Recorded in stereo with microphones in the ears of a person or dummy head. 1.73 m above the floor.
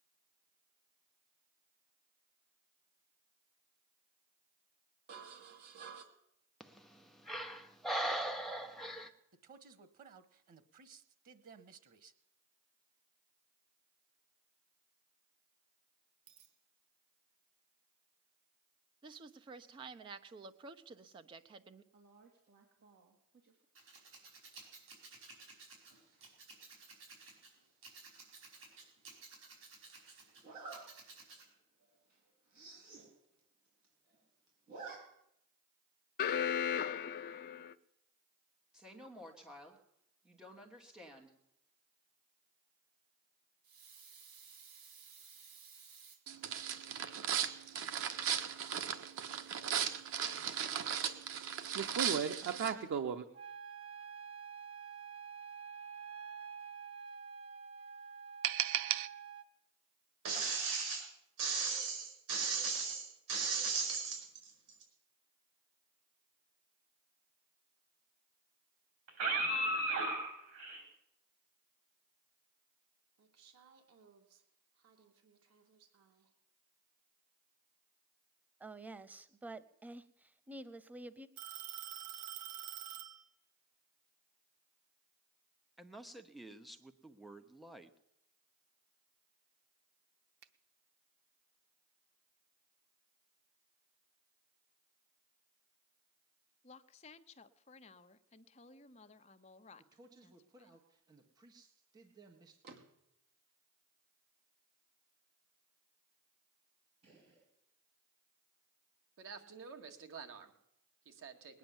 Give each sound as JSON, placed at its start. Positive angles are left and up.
{"t": 5.1, "sound": "dishes clattering", "side_deg": -60, "distance_m": 1.8}
{"t": 6.6, "sound": "breathing", "side_deg": 0, "distance_m": 0.9}
{"t": 9.3, "sound": "a man speaking", "side_deg": -40, "distance_m": 1.1}
{"t": 16.3, "sound": "a dropped coin", "side_deg": -60, "distance_m": 3.5}
{"t": 19.0, "sound": "a woman speaking", "side_deg": -30, "distance_m": 1.0}
{"t": 21.9, "sound": "a woman speaking", "side_deg": -60, "distance_m": 3.0}
{"t": 23.8, "sound": "scissors", "side_deg": -75, "distance_m": 5.5}
{"t": 30.4, "sound": "a zipper", "side_deg": -50, "distance_m": 6.5}
{"t": 36.2, "sound": "an alarm", "side_deg": 55, "distance_m": 0.5}
{"t": 38.7, "sound": "a woman speaking", "side_deg": -5, "distance_m": 2.5}
{"t": 43.6, "sound": "a hiss", "side_deg": -55, "distance_m": 2.5}
{"t": 46.3, "sound": "tearing paper", "side_deg": -70, "distance_m": 1.4}
{"t": 51.8, "sound": "a man speaking", "side_deg": -60, "distance_m": 0.8}
{"t": 53.3, "sound": "a flute", "side_deg": -30, "distance_m": 0.8}
{"t": 58.4, "sound": "tapping", "side_deg": -60, "distance_m": 0.5}
{"t": 60.2, "sound": "breaking glass", "side_deg": -70, "distance_m": 5.0}
{"t": 69.1, "sound": "a scream", "side_deg": -75, "distance_m": 4.5}
{"t": 73.2, "sound": "a woman speaking", "side_deg": -85, "distance_m": 2.5}
{"t": 78.6, "sound": "a woman speaking", "side_deg": -5, "distance_m": 0.6}
{"t": 81.4, "sound": "a phone ringing", "side_deg": -55, "distance_m": 2.0}
{"t": 85.8, "sound": "a man speaking", "side_deg": 0, "distance_m": 0.9}
{"t": 90.4, "sound": "a finger snap", "side_deg": -55, "distance_m": 0.7}
{"t": 96.6, "sound": "a woman speaking", "side_deg": 35, "distance_m": 0.9}
{"t": 99.8, "sound": "a man speaking", "side_deg": -25, "distance_m": 1.6}
{"t": 102.6, "sound": "a door slam", "side_deg": -55, "distance_m": 2.0}
{"t": 107.0, "sound": "a gunshot", "side_deg": -35, "distance_m": 8.5}
{"t": 109.2, "sound": "a man speaking", "side_deg": -70, "distance_m": 2.0}